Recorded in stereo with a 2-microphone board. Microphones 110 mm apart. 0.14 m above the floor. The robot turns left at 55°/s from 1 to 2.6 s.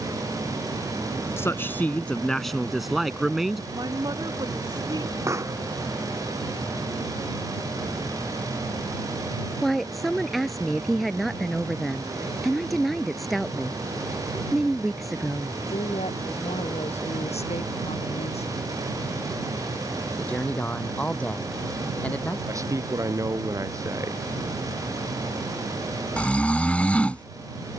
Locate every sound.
1.4 s a man speaking: 25° left (ahead or behind); by 3.6 s centre (ahead or behind)
3.7 s a woman speaking: 35° right (ahead or behind)
5.3 s a pop: 25° right (ahead or behind)
9.6 s a woman speaking: centre (ahead or behind)
15.7 s a woman speaking: 70° left (ahead or behind)
20.2 s a man speaking: 15° left (ahead or behind)
22.5 s a man speaking: 30° right (ahead or behind)
26.2 s snoring: 10° left (ahead or behind)